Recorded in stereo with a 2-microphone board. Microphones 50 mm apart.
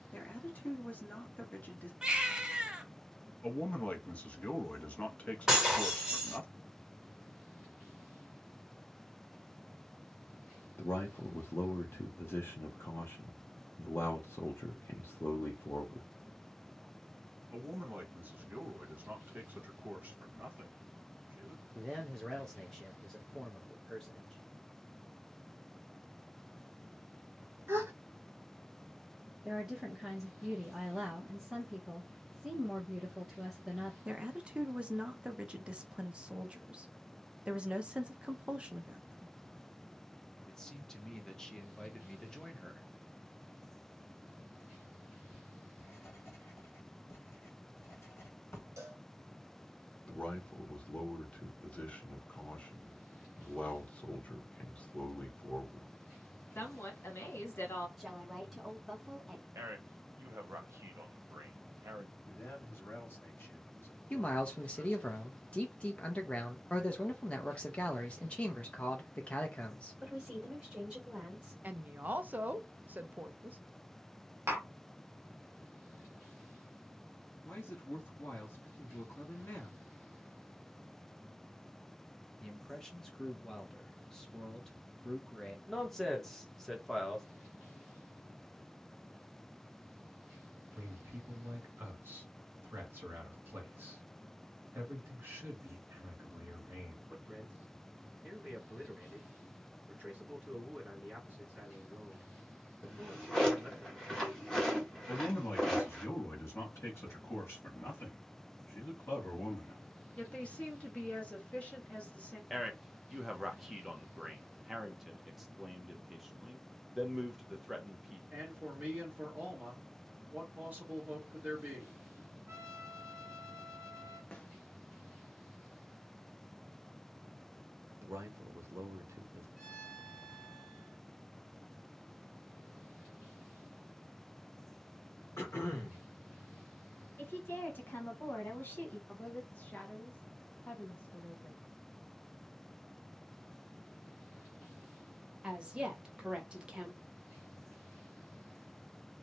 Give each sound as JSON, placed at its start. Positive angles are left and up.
{"t": 0.1, "sound": "a woman speaking", "side_deg": 35, "distance_m": 0.9}
{"t": 2.0, "sound": "a baby crying", "side_deg": -20, "distance_m": 0.5}
{"t": 3.4, "sound": "a man speaking", "side_deg": 30, "distance_m": 0.6}
{"t": 5.5, "sound": "breaking glass", "side_deg": -15, "distance_m": 1.3}
{"t": 10.8, "sound": "a man speaking", "side_deg": 50, "distance_m": 0.6}
{"t": 17.5, "sound": "a man speaking", "side_deg": -35, "distance_m": 0.9}
{"t": 21.8, "sound": "a man speaking", "side_deg": 10, "distance_m": 0.5}
{"t": 27.7, "sound": "a gasp", "side_deg": -50, "distance_m": 0.7}
{"t": 29.4, "sound": "a woman speaking", "side_deg": -5, "distance_m": 0.8}
{"t": 34.0, "sound": "a woman speaking", "side_deg": -20, "distance_m": 0.5}
{"t": 40.5, "sound": "a man speaking", "side_deg": 10, "distance_m": 0.7}
{"t": 45.3, "sound": "writing", "side_deg": 60, "distance_m": 1.3}
{"t": 48.8, "sound": "a cowbell", "side_deg": -85, "distance_m": 0.9}
{"t": 50.1, "sound": "a man speaking", "side_deg": 25, "distance_m": 0.9}
{"t": 56.5, "sound": "a woman speaking", "side_deg": 55, "distance_m": 1.4}
{"t": 58.0, "sound": "a woman speaking", "side_deg": -5, "distance_m": 0.9}
{"t": 59.5, "sound": "a man speaking", "side_deg": -70, "distance_m": 0.9}
{"t": 62.3, "sound": "a man speaking", "side_deg": 50, "distance_m": 1.3}
{"t": 64.1, "sound": "a man speaking", "side_deg": 25, "distance_m": 0.5}
{"t": 70.0, "sound": "a woman speaking", "side_deg": -10, "distance_m": 1.3}
{"t": 71.6, "sound": "a woman speaking", "side_deg": -35, "distance_m": 0.5}
{"t": 74.5, "sound": "tapping", "side_deg": -65, "distance_m": 1.1}
{"t": 77.4, "sound": "a man speaking", "side_deg": 55, "distance_m": 1.6}
{"t": 82.4, "sound": "a man speaking", "side_deg": 10, "distance_m": 0.6}
{"t": 85.7, "sound": "a man speaking", "side_deg": 5, "distance_m": 0.9}
{"t": 90.8, "sound": "a man speaking", "side_deg": -50, "distance_m": 1.7}
{"t": 97.1, "sound": "a man speaking", "side_deg": -35, "distance_m": 1.6}
{"t": 102.8, "sound": "a drawer", "side_deg": 15, "distance_m": 1.1}
{"t": 105.1, "sound": "a man speaking", "side_deg": 60, "distance_m": 1.2}
{"t": 110.2, "sound": "a woman speaking", "side_deg": 30, "distance_m": 1.0}
{"t": 112.5, "sound": "a man speaking", "side_deg": -5, "distance_m": 0.6}
{"t": 118.3, "sound": "a man speaking", "side_deg": -30, "distance_m": 1.3}
{"t": 122.5, "sound": "a trumpet", "side_deg": -70, "distance_m": 0.7}
{"t": 124.3, "sound": "a snare drum", "side_deg": 25, "distance_m": 0.7}
{"t": 128.0, "sound": "a man speaking", "side_deg": -65, "distance_m": 0.7}
{"t": 129.6, "sound": "a violin", "side_deg": 0, "distance_m": 1.4}
{"t": 135.4, "sound": "throat clearing", "side_deg": 60, "distance_m": 0.9}
{"t": 137.2, "sound": "a woman speaking", "side_deg": 45, "distance_m": 1.1}
{"t": 139.1, "sound": "a woman speaking", "side_deg": 35, "distance_m": 0.6}
{"t": 145.4, "sound": "a woman speaking", "side_deg": -20, "distance_m": 0.9}